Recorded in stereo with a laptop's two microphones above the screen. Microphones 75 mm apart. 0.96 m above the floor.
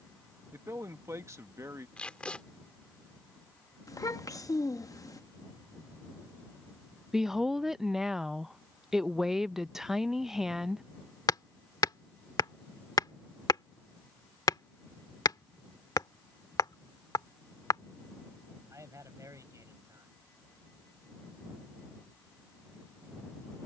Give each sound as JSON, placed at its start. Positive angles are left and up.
{"t": 0.5, "sound": "a man speaking", "side_deg": -40}
{"t": 2.0, "sound": "tape being pulled", "side_deg": 15}
{"t": 3.9, "sound": "a child speaking", "side_deg": 50}
{"t": 7.1, "sound": "a woman speaking", "side_deg": -5}
{"t": 11.3, "sound": "hammering", "side_deg": 65}
{"t": 18.7, "sound": "a man speaking", "side_deg": -45}